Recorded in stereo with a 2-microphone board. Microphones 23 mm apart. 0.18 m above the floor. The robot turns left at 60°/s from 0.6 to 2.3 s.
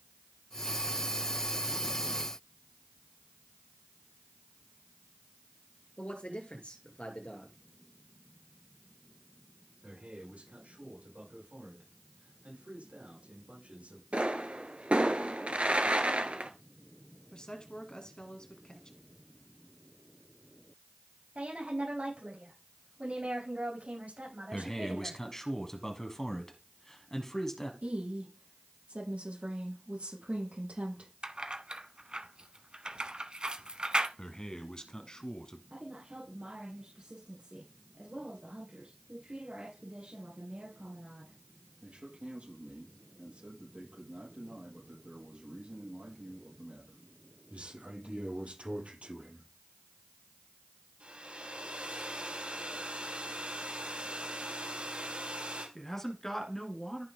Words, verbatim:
"Well, what's the difference?" replied the dog. Her hair was cut short above her forehead and frizzed out in bunches of... For such work us fellows would catch it. Diana had never liked Lydia. When the American girl became her stepmother, her she hair was her. cut short above her forehead and frizzed out... E, said Missus Vrain with supreme contempt. Her hair was cut short. I could not help admiring her persistency, as well as the hunters, who treated our expedition like a mere promenade. They shook hands with me and said that they could not deny but that there was reason in my view of the matter. This idea was torture to him. It hasn't got no water.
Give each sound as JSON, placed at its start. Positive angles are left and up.
{"t": 6.0, "sound": "a man speaking", "side_deg": 60, "distance_m": 3.0}
{"t": 9.8, "sound": "a man speaking", "side_deg": -80, "distance_m": 7.5}
{"t": 14.1, "sound": "a pop", "side_deg": -70, "distance_m": 1.5}
{"t": 17.3, "sound": "a woman speaking", "side_deg": 35, "distance_m": 1.8}
{"t": 21.4, "sound": "a woman speaking", "side_deg": -75, "distance_m": 9.0}
{"t": 24.5, "sound": "a man speaking", "side_deg": 20, "distance_m": 1.8}
{"t": 27.8, "sound": "a woman speaking", "side_deg": -70, "distance_m": 6.0}
{"t": 31.2, "sound": "keys jangling", "side_deg": -40, "distance_m": 0.9}
{"t": 34.2, "sound": "a man speaking", "side_deg": 30, "distance_m": 1.4}
{"t": 35.7, "sound": "a woman speaking", "side_deg": -65, "distance_m": 3.5}
{"t": 41.8, "sound": "a man speaking", "side_deg": -65, "distance_m": 5.5}
{"t": 47.5, "sound": "a man speaking", "side_deg": -70, "distance_m": 5.0}
{"t": 51.0, "sound": "a hair dryer", "side_deg": -75, "distance_m": 5.0}
{"t": 55.8, "sound": "a man speaking", "side_deg": 15, "distance_m": 2.0}